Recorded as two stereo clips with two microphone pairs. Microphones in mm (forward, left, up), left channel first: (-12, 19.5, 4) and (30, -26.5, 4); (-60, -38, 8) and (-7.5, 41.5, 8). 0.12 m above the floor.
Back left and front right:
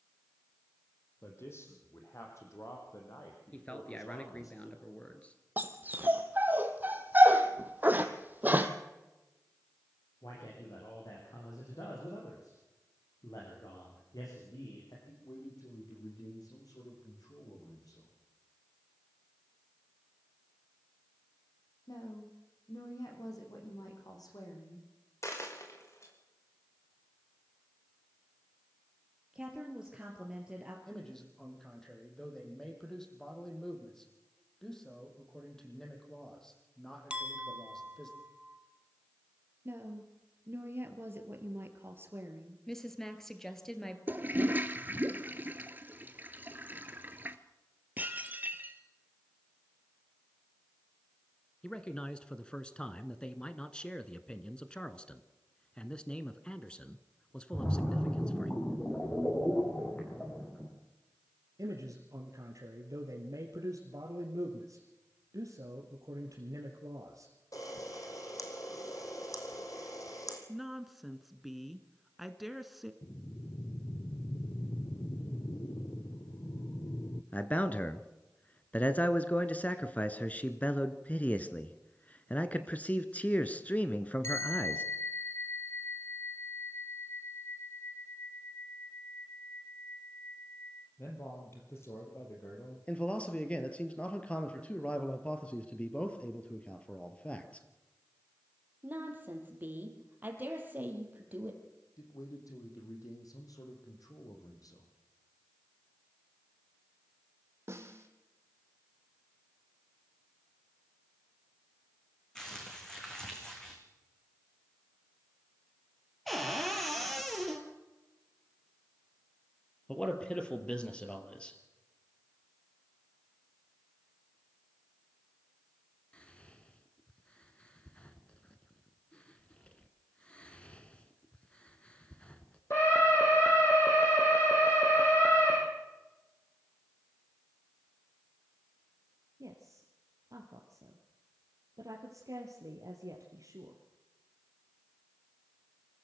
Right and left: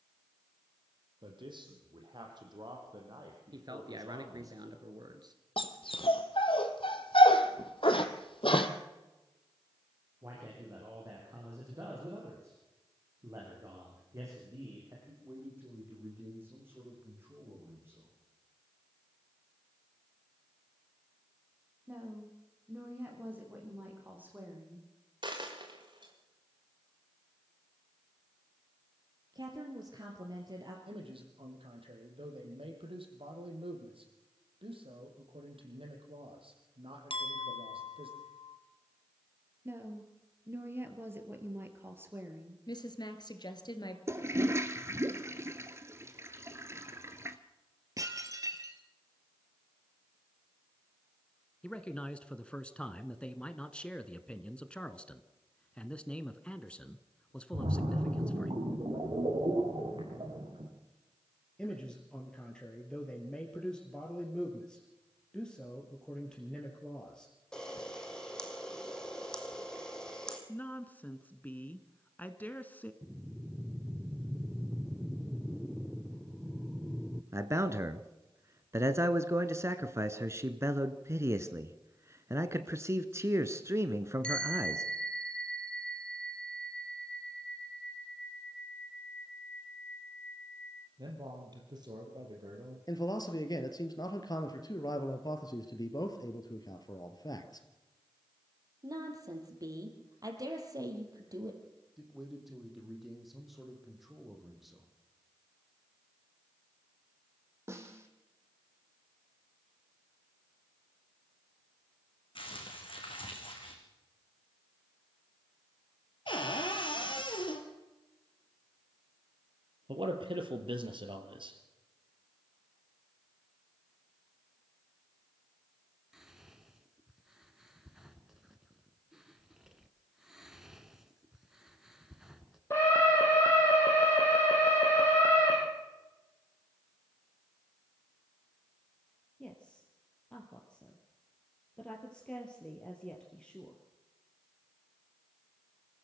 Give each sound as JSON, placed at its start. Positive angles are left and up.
{"t": 1.2, "sound": "a man speaking", "azimuth_deg": 85, "distance_m": 4.0}
{"t": 3.5, "sound": "a man speaking", "azimuth_deg": 70, "distance_m": 1.8}
{"t": 5.6, "sound": "a dog barking", "azimuth_deg": -105, "distance_m": 1.8}
{"t": 10.2, "sound": "a man speaking", "azimuth_deg": 115, "distance_m": 5.5}
{"t": 15.1, "sound": "a man speaking", "azimuth_deg": 125, "distance_m": 9.5}
{"t": 21.9, "sound": "a woman speaking", "azimuth_deg": 130, "distance_m": 6.5}
{"t": 25.2, "sound": "a dropped coin", "azimuth_deg": 95, "distance_m": 4.5}
{"t": 29.3, "sound": "a woman speaking", "azimuth_deg": 25, "distance_m": 3.0}
{"t": 30.9, "sound": "a man speaking", "azimuth_deg": 50, "distance_m": 5.0}
{"t": 37.1, "sound": "a clink", "azimuth_deg": -120, "distance_m": 1.9}
{"t": 39.6, "sound": "a woman speaking", "azimuth_deg": -5, "distance_m": 3.0}
{"t": 42.7, "sound": "a woman speaking", "azimuth_deg": -145, "distance_m": 2.5}
{"t": 44.1, "sound": "a toilet flushing", "azimuth_deg": 5, "distance_m": 1.2}
{"t": 48.0, "sound": "dishes clattering", "azimuth_deg": 10, "distance_m": 1.7}
{"t": 51.6, "sound": "a man speaking", "azimuth_deg": 180, "distance_m": 1.2}
{"t": 57.5, "sound": "a splash", "azimuth_deg": 70, "distance_m": 6.5}
{"t": 61.6, "sound": "a man speaking", "azimuth_deg": -45, "distance_m": 3.0}
{"t": 67.5, "sound": "a camera shutter", "azimuth_deg": 155, "distance_m": 3.5}
{"t": 70.5, "sound": "a woman speaking", "azimuth_deg": -130, "distance_m": 1.2}
{"t": 73.0, "sound": "breathing", "azimuth_deg": 155, "distance_m": 1.1}
{"t": 77.3, "sound": "a man speaking", "azimuth_deg": 85, "distance_m": 1.3}
{"t": 84.2, "sound": "a bell", "azimuth_deg": 160, "distance_m": 2.0}
{"t": 91.0, "sound": "a man speaking", "azimuth_deg": 90, "distance_m": 4.0}
{"t": 92.9, "sound": "a man speaking", "azimuth_deg": -160, "distance_m": 2.5}
{"t": 98.8, "sound": "a woman speaking", "azimuth_deg": 10, "distance_m": 4.0}
{"t": 102.0, "sound": "a man speaking", "azimuth_deg": 145, "distance_m": 4.5}
{"t": 107.7, "sound": "a snare drum", "azimuth_deg": -5, "distance_m": 2.5}
{"t": 112.3, "sound": "crumpling", "azimuth_deg": -150, "distance_m": 4.0}
{"t": 116.3, "sound": "a cupboard door", "azimuth_deg": -140, "distance_m": 3.0}
{"t": 119.9, "sound": "a man speaking", "azimuth_deg": 60, "distance_m": 2.5}
{"t": 126.1, "sound": "whispering", "azimuth_deg": 135, "distance_m": 1.3}
{"t": 132.7, "sound": "a scream", "azimuth_deg": 175, "distance_m": 4.5}
{"t": 139.4, "sound": "a woman speaking", "azimuth_deg": -45, "distance_m": 2.5}